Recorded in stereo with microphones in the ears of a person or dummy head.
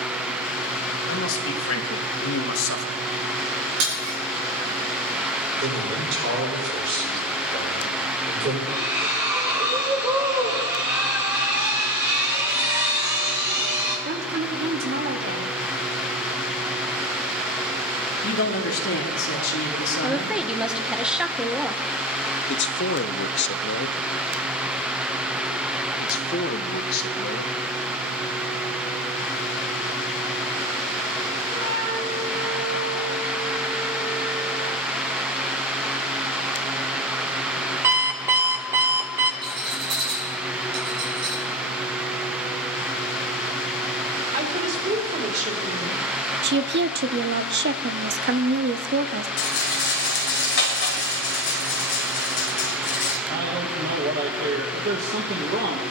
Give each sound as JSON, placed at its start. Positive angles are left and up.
{"t": 1.1, "sound": "a man speaking", "side_deg": 75, "distance_m": 1.8}
{"t": 3.8, "sound": "breaking glass", "side_deg": -70, "distance_m": 4.0}
{"t": 5.6, "sound": "a man speaking", "side_deg": -85, "distance_m": 7.5}
{"t": 8.7, "sound": "a splash", "side_deg": -15, "distance_m": 2.5}
{"t": 14.1, "sound": "a woman speaking", "side_deg": -70, "distance_m": 1.9}
{"t": 18.2, "sound": "a man speaking", "side_deg": 75, "distance_m": 2.5}
{"t": 20.0, "sound": "a woman speaking", "side_deg": -5, "distance_m": 0.9}
{"t": 22.5, "sound": "a man speaking", "side_deg": 55, "distance_m": 0.5}
{"t": 26.0, "sound": "a man speaking", "side_deg": 55, "distance_m": 1.1}
{"t": 31.5, "sound": "a flute", "side_deg": -30, "distance_m": 4.5}
{"t": 37.8, "sound": "an alarm clock", "side_deg": -15, "distance_m": 1.1}
{"t": 39.4, "sound": "a rattle", "side_deg": -60, "distance_m": 5.0}
{"t": 44.3, "sound": "a woman speaking", "side_deg": -40, "distance_m": 2.5}
{"t": 46.4, "sound": "a woman speaking", "side_deg": -55, "distance_m": 0.5}
{"t": 49.4, "sound": "a rattle", "side_deg": 60, "distance_m": 2.0}
{"t": 53.3, "sound": "a man speaking", "side_deg": -65, "distance_m": 1.7}